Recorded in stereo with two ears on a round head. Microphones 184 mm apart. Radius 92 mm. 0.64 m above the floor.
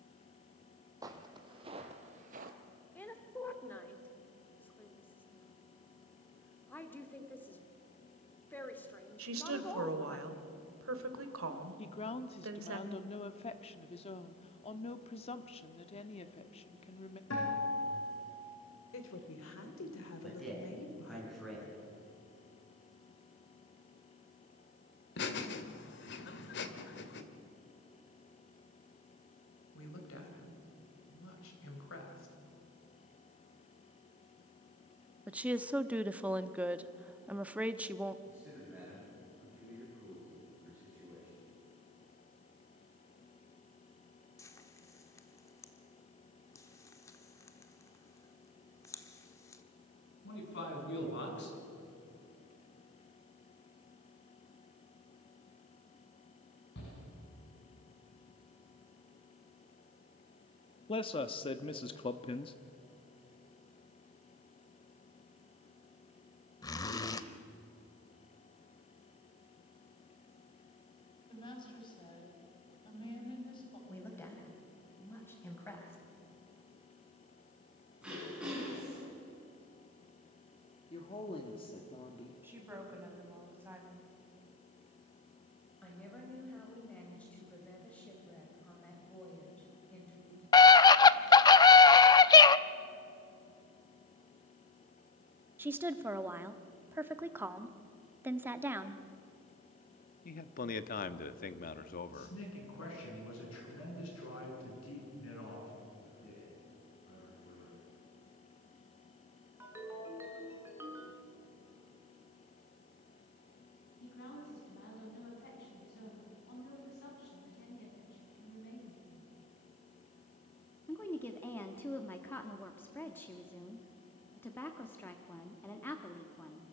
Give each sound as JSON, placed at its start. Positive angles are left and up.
{"t": 1.0, "sound": "footsteps", "side_deg": -20, "distance_m": 1.8}
{"t": 3.0, "sound": "a woman speaking", "side_deg": 10, "distance_m": 1.7}
{"t": 9.2, "sound": "a woman speaking", "side_deg": -75, "distance_m": 2.0}
{"t": 11.8, "sound": "a woman speaking", "side_deg": 30, "distance_m": 1.1}
{"t": 17.3, "sound": "a guitar", "side_deg": 80, "distance_m": 8.0}
{"t": 18.9, "sound": "a woman speaking", "side_deg": 70, "distance_m": 2.5}
{"t": 20.2, "sound": "a man speaking", "side_deg": 0, "distance_m": 7.0}
{"t": 25.2, "sound": "laughter", "side_deg": 60, "distance_m": 2.0}
{"t": 29.7, "sound": "a woman speaking", "side_deg": 75, "distance_m": 4.0}
{"t": 35.3, "sound": "a woman speaking", "side_deg": -5, "distance_m": 0.7}
{"t": 38.2, "sound": "a man speaking", "side_deg": 0, "distance_m": 9.0}
{"t": 44.4, "sound": "frying", "side_deg": 15, "distance_m": 1.2}
{"t": 50.2, "sound": "a man speaking", "side_deg": 60, "distance_m": 6.0}
{"t": 56.8, "sound": "a shout", "side_deg": 60, "distance_m": 6.0}
{"t": 60.9, "sound": "a man speaking", "side_deg": 25, "distance_m": 0.7}
{"t": 66.6, "sound": "a zipper", "side_deg": 20, "distance_m": 0.9}
{"t": 71.3, "sound": "a woman speaking", "side_deg": 25, "distance_m": 4.5}
{"t": 73.9, "sound": "a woman speaking", "side_deg": 10, "distance_m": 4.0}
{"t": 78.0, "sound": "throat clearing", "side_deg": -5, "distance_m": 6.0}
{"t": 80.9, "sound": "a woman speaking", "side_deg": 25, "distance_m": 1.4}
{"t": 82.4, "sound": "a woman speaking", "side_deg": -10, "distance_m": 4.0}
{"t": 85.8, "sound": "a woman speaking", "side_deg": 5, "distance_m": 3.5}
{"t": 90.5, "sound": "a scream", "side_deg": 20, "distance_m": 0.6}
{"t": 95.6, "sound": "a woman speaking", "side_deg": -10, "distance_m": 1.0}
{"t": 100.2, "sound": "a man speaking", "side_deg": 45, "distance_m": 0.8}
{"t": 102.1, "sound": "a man speaking", "side_deg": 75, "distance_m": 7.0}
{"t": 106.0, "sound": "a man speaking", "side_deg": 45, "distance_m": 5.0}
{"t": 109.6, "sound": "a ringtone", "side_deg": -10, "distance_m": 3.0}
{"t": 114.0, "sound": "a woman speaking", "side_deg": 55, "distance_m": 6.0}
{"t": 120.9, "sound": "a woman speaking", "side_deg": 10, "distance_m": 1.2}